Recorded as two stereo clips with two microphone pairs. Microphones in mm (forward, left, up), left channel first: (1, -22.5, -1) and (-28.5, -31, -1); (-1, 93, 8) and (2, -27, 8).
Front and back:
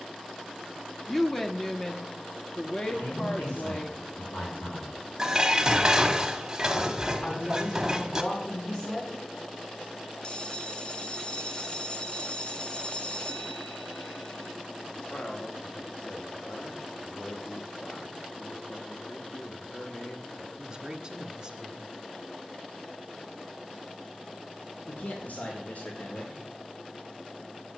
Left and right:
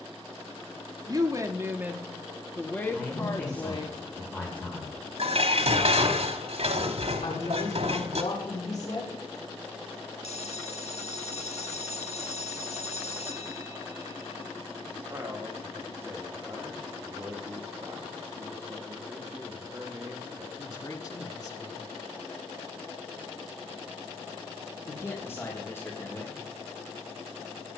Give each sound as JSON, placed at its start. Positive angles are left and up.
{"t": 1.1, "sound": "a woman speaking", "azimuth_deg": -60, "distance_m": 1.1}
{"t": 2.9, "sound": "a man speaking", "azimuth_deg": 20, "distance_m": 5.0}
{"t": 5.2, "sound": "dishes clattering", "azimuth_deg": -95, "distance_m": 1.2}
{"t": 7.2, "sound": "a woman speaking", "azimuth_deg": 85, "distance_m": 6.0}
{"t": 10.2, "sound": "a bell", "azimuth_deg": 80, "distance_m": 1.0}
{"t": 14.9, "sound": "a man speaking", "azimuth_deg": -25, "distance_m": 1.4}
{"t": 20.6, "sound": "a man speaking", "azimuth_deg": 140, "distance_m": 1.5}
{"t": 24.9, "sound": "a man speaking", "azimuth_deg": 30, "distance_m": 1.7}